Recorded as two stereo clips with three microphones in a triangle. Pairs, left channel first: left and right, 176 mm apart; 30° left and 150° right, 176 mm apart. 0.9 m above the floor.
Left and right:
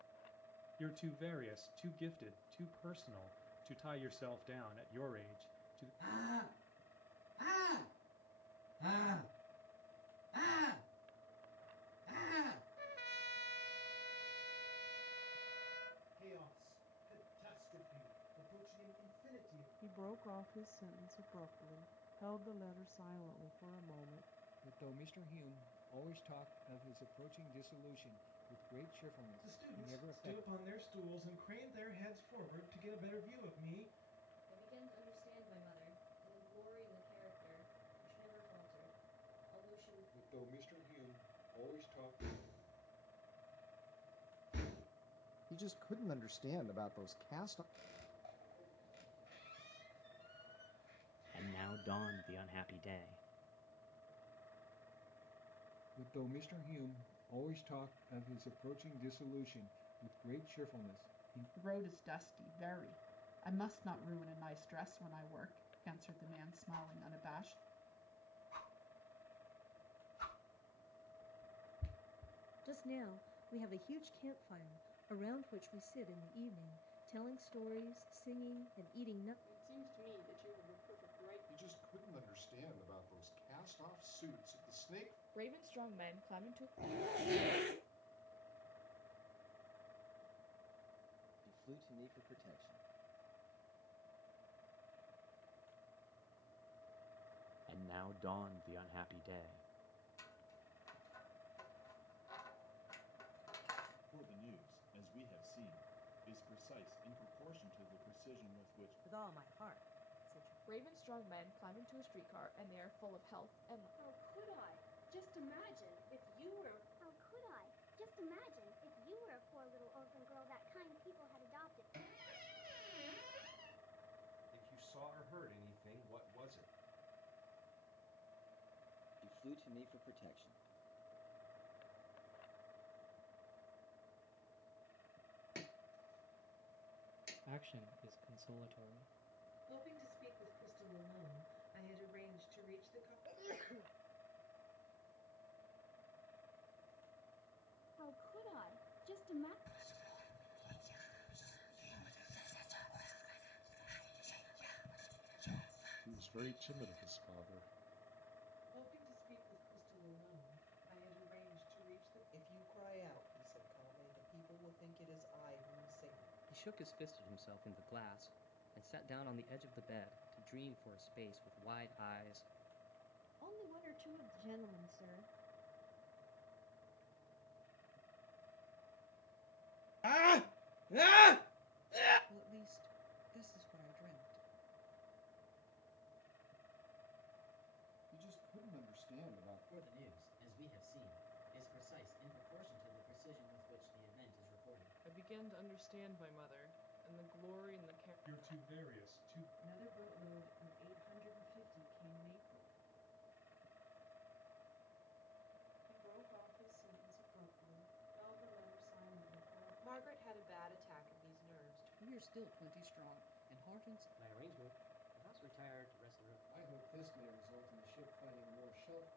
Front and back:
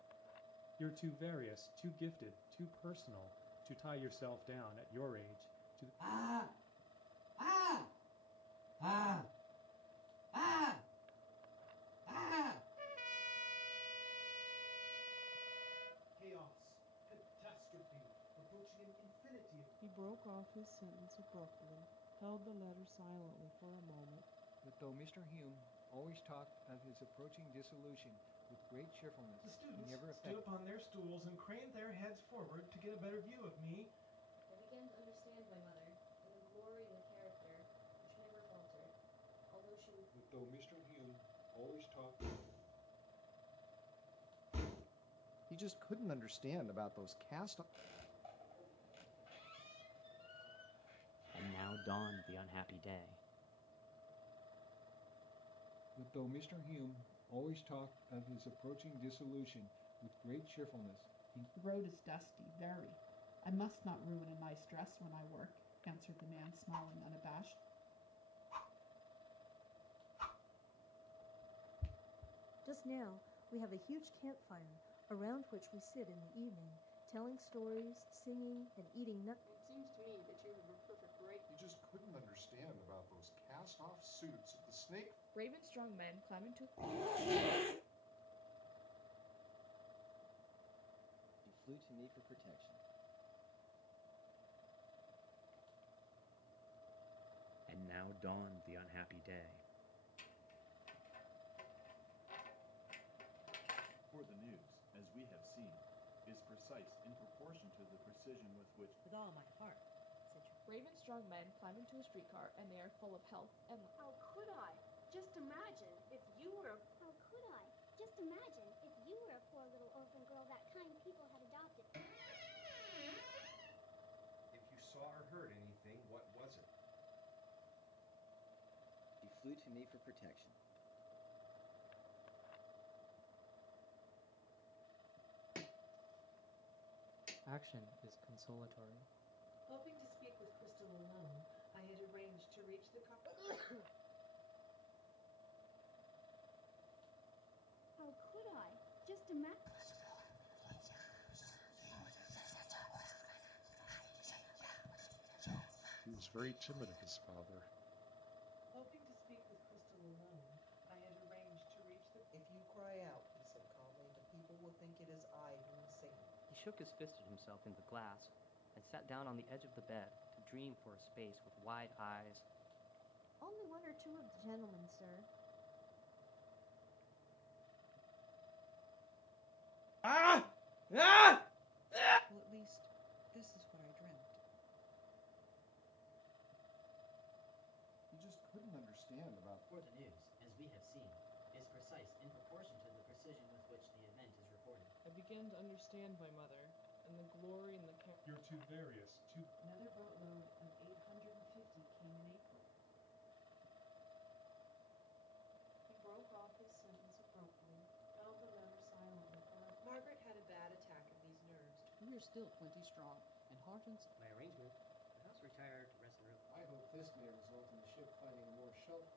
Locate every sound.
0.8 s a man speaking: 10° right, 0.8 m
6.0 s a scream: 95° right, 7 m
12.8 s a trumpet: 105° right, 0.6 m
16.2 s a man speaking: 115° right, 4 m
19.8 s a woman speaking: 165° left, 0.8 m
24.6 s a man speaking: 110° left, 0.7 m
29.4 s a man speaking: 105° right, 6.5 m
34.5 s a woman speaking: 85° right, 4.5 m
40.1 s a man speaking: 70° left, 1.9 m
42.2 s knocking: 95° right, 1.8 m
45.5 s a man speaking: 130° left, 0.5 m
47.7 s a squeak: 95° right, 4 m
51.3 s a man speaking: 75° left, 0.6 m
56.0 s a man speaking: 80° left, 0.9 m
61.6 s a woman speaking: 5° right, 1.2 m
66.7 s a whoosh: 100° right, 3.5 m
72.7 s a woman speaking: 100° left, 0.8 m
79.5 s a woman speaking: 140° left, 2.5 m
81.5 s a man speaking: 135° left, 3 m
85.3 s a woman speaking: 125° right, 1.0 m
86.8 s a zipper: 95° right, 2 m
91.5 s a man speaking: 125° right, 0.9 m
97.7 s a man speaking: 155° right, 0.6 m
100.2 s scissors: 25° left, 0.5 m
104.1 s a man speaking: 135° left, 1.8 m
109.0 s a woman speaking: 160° right, 1.0 m
110.7 s a woman speaking: 155° left, 1.3 m
114.0 s a woman speaking: 125° left, 2.5 m
117.0 s a woman speaking: 15° right, 0.9 m
121.9 s a squeak: 125° right, 1.4 m
124.5 s a man speaking: 145° right, 4 m
129.2 s a man speaking: 40° left, 0.8 m
135.6 s chopping: 110° right, 3.5 m
137.5 s a man speaking: 90° right, 0.7 m
139.7 s a woman speaking: 95° right, 8 m
143.2 s a sneeze: 95° right, 1.0 m
148.0 s a woman speaking: 50° left, 0.9 m
149.7 s whispering: 100° left, 1.0 m
156.1 s a man speaking: 60° right, 0.7 m
158.7 s a woman speaking: 100° right, 5 m
162.3 s a woman speaking: 140° left, 3 m
166.5 s a man speaking: 110° left, 0.6 m
173.4 s a woman speaking: 85° right, 0.9 m
180.0 s a scream: 110° left, 0.6 m
182.3 s a woman speaking: 120° right, 1.0 m
188.1 s a man speaking: 55° right, 1.5 m
189.7 s a man speaking: 115° right, 7 m
195.1 s a woman speaking: 5° right, 1.1 m
198.2 s a man speaking: 100° right, 5.5 m
199.6 s a woman speaking: 90° right, 6.5 m
205.9 s a woman speaking: 110° right, 4.5 m
209.8 s a woman speaking: 175° left, 3 m
212.0 s a woman speaking: 90° right, 1.0 m
214.2 s a man speaking: 155° right, 1.8 m
216.5 s a man speaking: 115° right, 5 m